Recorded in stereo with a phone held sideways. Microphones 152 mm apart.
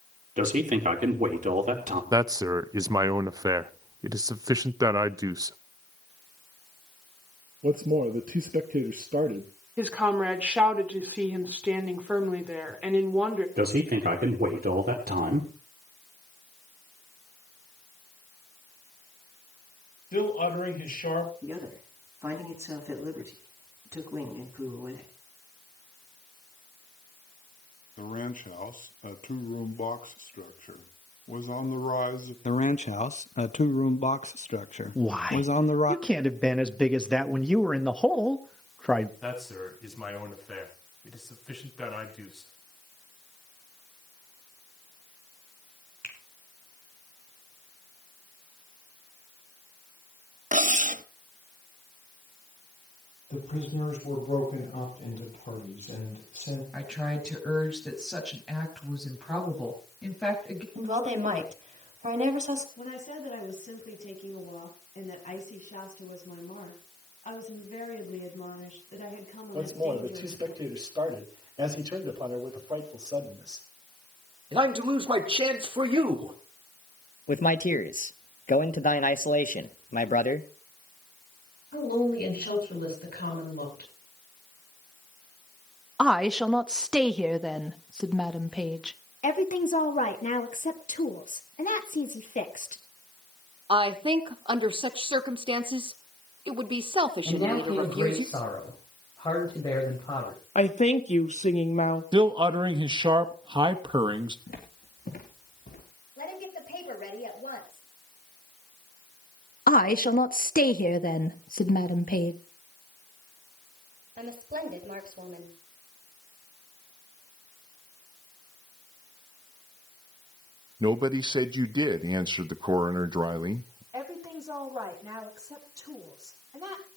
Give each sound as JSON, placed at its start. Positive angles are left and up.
{"t": 0.4, "sound": "a man speaking", "side_deg": -55, "distance_m": 3.0}
{"t": 2.1, "sound": "a man speaking", "side_deg": -25, "distance_m": 0.5}
{"t": 7.6, "sound": "a man speaking", "side_deg": -60, "distance_m": 1.1}
{"t": 9.8, "sound": "a woman speaking", "side_deg": -10, "distance_m": 2.5}
{"t": 13.6, "sound": "a man speaking", "side_deg": -75, "distance_m": 1.9}
{"t": 20.1, "sound": "a man speaking", "side_deg": 70, "distance_m": 4.0}
{"t": 21.4, "sound": "a man speaking", "side_deg": -15, "distance_m": 6.5}
{"t": 28.0, "sound": "a man speaking", "side_deg": 60, "distance_m": 1.5}
{"t": 32.5, "sound": "a man speaking", "side_deg": 50, "distance_m": 0.5}
{"t": 35.0, "sound": "a man speaking", "side_deg": 5, "distance_m": 1.0}
{"t": 39.2, "sound": "a man speaking", "side_deg": 0, "distance_m": 6.0}
{"t": 46.0, "sound": "a finger snap", "side_deg": 70, "distance_m": 3.5}
{"t": 50.5, "sound": "cutlery clinking", "side_deg": -55, "distance_m": 0.6}
{"t": 53.3, "sound": "a man speaking", "side_deg": 55, "distance_m": 5.0}
{"t": 56.7, "sound": "a woman speaking", "side_deg": 5, "distance_m": 6.0}
{"t": 60.8, "sound": "a woman speaking", "side_deg": -50, "distance_m": 3.5}
{"t": 62.8, "sound": "a woman speaking", "side_deg": 55, "distance_m": 6.5}
{"t": 69.5, "sound": "a man speaking", "side_deg": -25, "distance_m": 5.0}
{"t": 74.5, "sound": "a man speaking", "side_deg": -35, "distance_m": 3.0}
{"t": 77.3, "sound": "a man speaking", "side_deg": 60, "distance_m": 0.8}
{"t": 81.7, "sound": "a woman speaking", "side_deg": 80, "distance_m": 7.5}
{"t": 86.0, "sound": "a woman speaking", "side_deg": -5, "distance_m": 1.0}
{"t": 89.2, "sound": "a woman speaking", "side_deg": 55, "distance_m": 1.8}
{"t": 93.7, "sound": "a woman speaking", "side_deg": -35, "distance_m": 1.2}
{"t": 97.2, "sound": "a man speaking", "side_deg": 30, "distance_m": 4.0}
{"t": 100.5, "sound": "a woman speaking", "side_deg": 50, "distance_m": 1.3}
{"t": 102.1, "sound": "a man speaking", "side_deg": -30, "distance_m": 1.1}
{"t": 104.5, "sound": "footsteps", "side_deg": 70, "distance_m": 3.0}
{"t": 106.2, "sound": "a woman speaking", "side_deg": 70, "distance_m": 4.5}
{"t": 109.7, "sound": "a woman speaking", "side_deg": 65, "distance_m": 1.0}
{"t": 114.2, "sound": "a woman speaking", "side_deg": -60, "distance_m": 3.0}
{"t": 120.8, "sound": "a man speaking", "side_deg": -30, "distance_m": 0.7}
{"t": 123.9, "sound": "a woman speaking", "side_deg": -25, "distance_m": 6.0}